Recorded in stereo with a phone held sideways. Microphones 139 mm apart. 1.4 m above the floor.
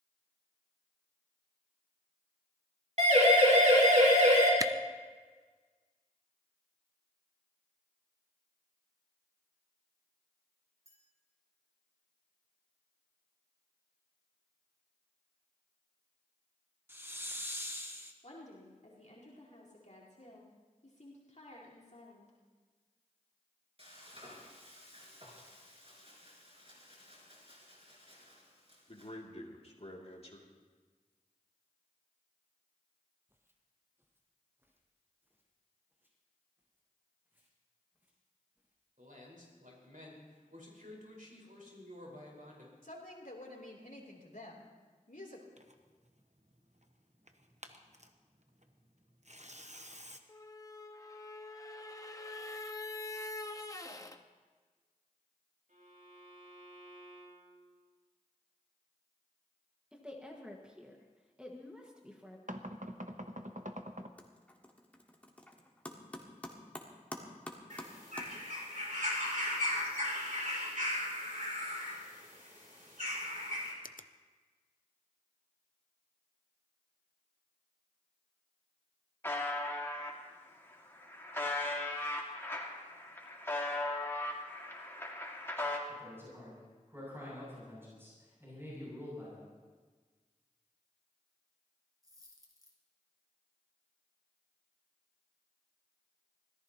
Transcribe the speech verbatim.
One day, as he entered the house at Gad's Hill, he seemed tired and silent. "The gravediggers," Graham answered. The lands, like the men, were secured to a chief or seigneur by a bando. Something that wouldn't mean anything to them. Musical. If they ever appear, it must be for a... The birds are hard, who are crying out for vengeance, and he may be ruled by them.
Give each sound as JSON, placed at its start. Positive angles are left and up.
{"t": 3.0, "sound": "a siren", "side_deg": -60, "distance_m": 4.5}
{"t": 4.6, "sound": "a camera shutter", "side_deg": -25, "distance_m": 0.5}
{"t": 10.8, "sound": "a clink", "side_deg": -25, "distance_m": 7.0}
{"t": 16.9, "sound": "a hiss", "side_deg": -15, "distance_m": 1.1}
{"t": 18.2, "sound": "a woman speaking", "side_deg": 60, "distance_m": 4.5}
{"t": 23.8, "sound": "frying", "side_deg": -45, "distance_m": 4.5}
{"t": 28.9, "sound": "a man speaking", "side_deg": 45, "distance_m": 3.0}
{"t": 33.3, "sound": "footsteps", "side_deg": -15, "distance_m": 1.9}
{"t": 39.0, "sound": "a man speaking", "side_deg": -75, "distance_m": 5.0}
{"t": 42.8, "sound": "a woman speaking", "side_deg": 75, "distance_m": 3.5}
{"t": 45.6, "sound": "tearing paper", "side_deg": -55, "distance_m": 1.0}
{"t": 50.3, "sound": "a squeak", "side_deg": 25, "distance_m": 0.8}
{"t": 55.7, "sound": "a violin", "side_deg": -80, "distance_m": 4.0}
{"t": 59.9, "sound": "a woman speaking", "side_deg": -5, "distance_m": 1.8}
{"t": 62.5, "sound": "knocking", "side_deg": -65, "distance_m": 0.9}
{"t": 64.2, "sound": "typing on a keyboard", "side_deg": 10, "distance_m": 1.7}
{"t": 67.7, "sound": "a bird", "side_deg": -65, "distance_m": 3.0}
{"t": 73.8, "sound": "a finger snap", "side_deg": 80, "distance_m": 0.5}
{"t": 79.2, "sound": "a buzzer", "side_deg": 15, "distance_m": 2.0}
{"t": 85.9, "sound": "a man speaking", "side_deg": -15, "distance_m": 8.0}
{"t": 92.0, "sound": "a dropped coin", "side_deg": -25, "distance_m": 2.5}